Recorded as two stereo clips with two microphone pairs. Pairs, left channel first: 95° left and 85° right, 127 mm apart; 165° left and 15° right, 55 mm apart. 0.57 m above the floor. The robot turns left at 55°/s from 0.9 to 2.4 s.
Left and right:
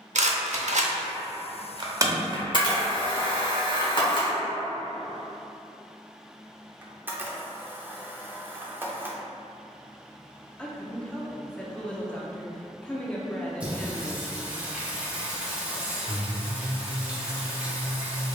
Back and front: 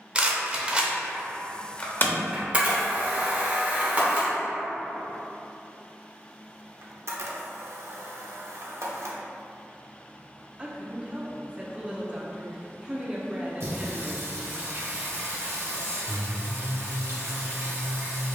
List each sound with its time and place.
0.1 s a rattle: 85° right, 0.6 m; by 2.2 s 155° right, 0.6 m
2.3 s a camera shutter: 50° left, 1.1 m
6.8 s a camera shutter: 20° right, 0.6 m
10.6 s a woman speaking: 20° left, 0.6 m
13.6 s singing: 15° right, 1.0 m